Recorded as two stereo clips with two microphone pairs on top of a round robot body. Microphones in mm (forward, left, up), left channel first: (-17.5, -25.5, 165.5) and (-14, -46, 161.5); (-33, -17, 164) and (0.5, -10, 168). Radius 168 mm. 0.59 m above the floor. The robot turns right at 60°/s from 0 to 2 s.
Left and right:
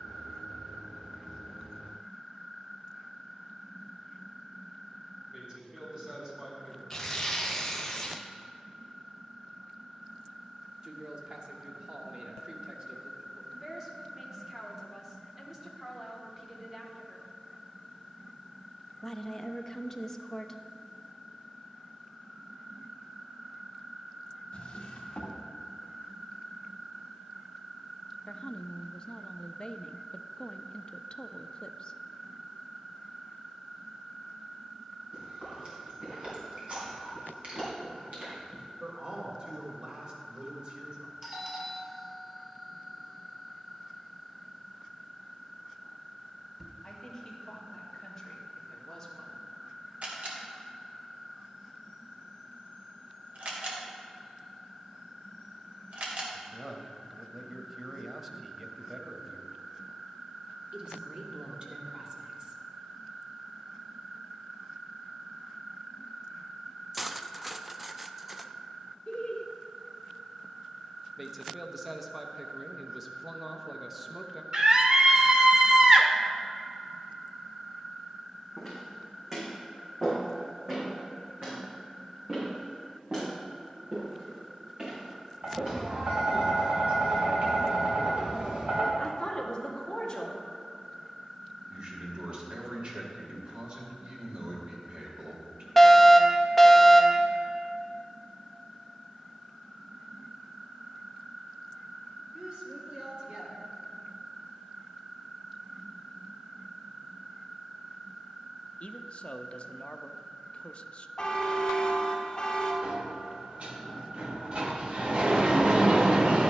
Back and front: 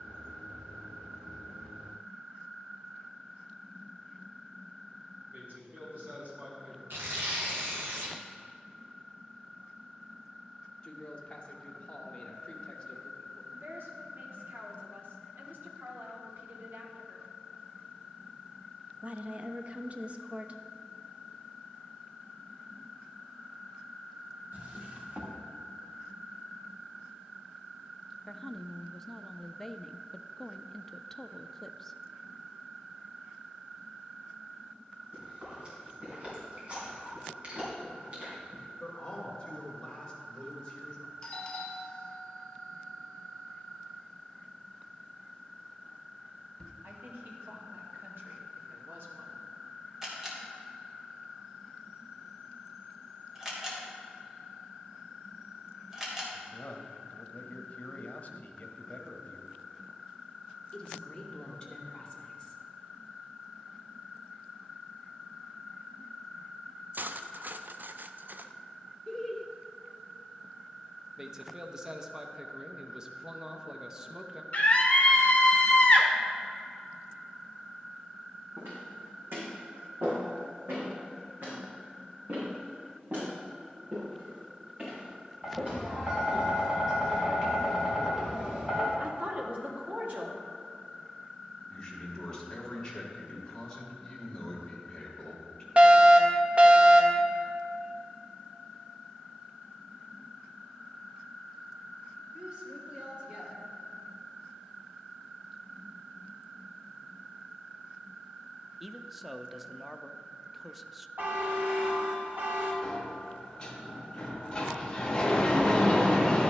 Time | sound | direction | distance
5.3 | a man speaking | 25° right | 4 m
6.9 | tearing paper | 20° left | 1.1 m
10.8 | a man speaking | 110° right | 2 m
13.5 | a woman speaking | 5° right | 1.7 m
19.0 | a woman speaking | 20° left | 1.0 m
24.5 | a drawer | 50° left | 1.3 m
28.3 | a woman speaking | 140° left | 0.6 m
35.1 | chewing | 45° right | 3.5 m
38.8 | a man speaking | 105° right | 3.5 m
41.2 | a doorbell | 130° right | 1.8 m
46.8 | a woman speaking | 25° left | 2 m
50.0 | a camera shutter | 65° right | 2.5 m
56.3 | a man speaking | 150° right | 1.4 m
60.7 | a woman speaking | 105° right | 2.5 m
66.9 | cutlery clinking | 10° right | 0.6 m
69.1 | laughter | 135° left | 0.7 m
71.2 | a man speaking | 50° right | 1.0 m
74.5 | a scream | 120° right | 2 m
78.6 | footsteps | straight ahead | 3 m
85.4 | tapping | 65° right | 3 m
89.0 | a woman speaking | 40° left | 2 m
91.7 | a man speaking | 95° right | 3.5 m
95.8 | a fire alarm | 5° right | 1.6 m
102.3 | a woman speaking | 50° right | 3 m
108.8 | a man speaking | 105° left | 0.7 m
111.2 | a buzzer | 40° left | 1.5 m
112.8 | a sliding door | 105° right | 1.4 m